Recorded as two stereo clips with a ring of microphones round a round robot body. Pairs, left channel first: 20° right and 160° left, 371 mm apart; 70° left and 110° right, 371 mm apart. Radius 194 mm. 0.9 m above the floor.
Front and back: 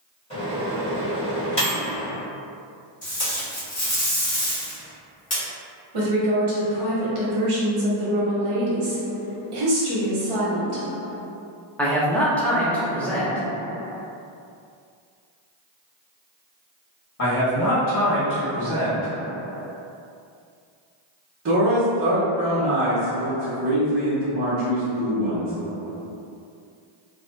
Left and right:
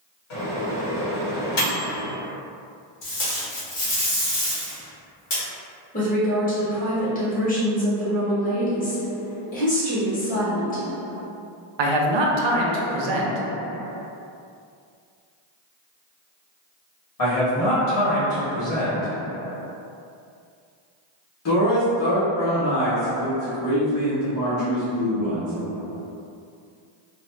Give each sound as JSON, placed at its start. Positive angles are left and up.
{"t": 0.3, "sound": "a microwave", "azimuth_deg": 50, "distance_m": 1.5}
{"t": 3.0, "sound": "tape being pulled", "azimuth_deg": 45, "distance_m": 1.6}
{"t": 5.9, "sound": "a woman speaking", "azimuth_deg": 135, "distance_m": 1.2}
{"t": 11.8, "sound": "a man speaking", "azimuth_deg": -110, "distance_m": 0.6}
{"t": 17.2, "sound": "a man speaking", "azimuth_deg": 30, "distance_m": 1.4}
{"t": 21.4, "sound": "a man speaking", "azimuth_deg": 110, "distance_m": 0.9}